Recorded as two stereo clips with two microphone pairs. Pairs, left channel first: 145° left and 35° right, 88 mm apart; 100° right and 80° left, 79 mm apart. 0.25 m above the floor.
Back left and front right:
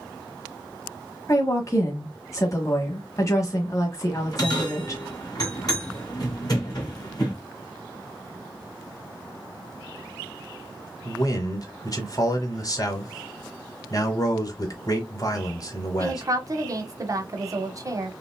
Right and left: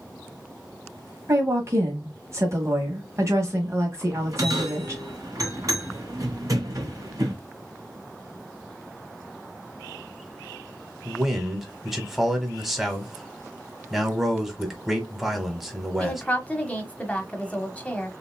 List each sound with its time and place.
1.3 s a woman speaking: 105° left, 1.2 m
4.1 s a bell: 110° left, 2 m
11.1 s a man speaking: 165° left, 1.3 m
16.0 s a woman speaking: 35° right, 1.2 m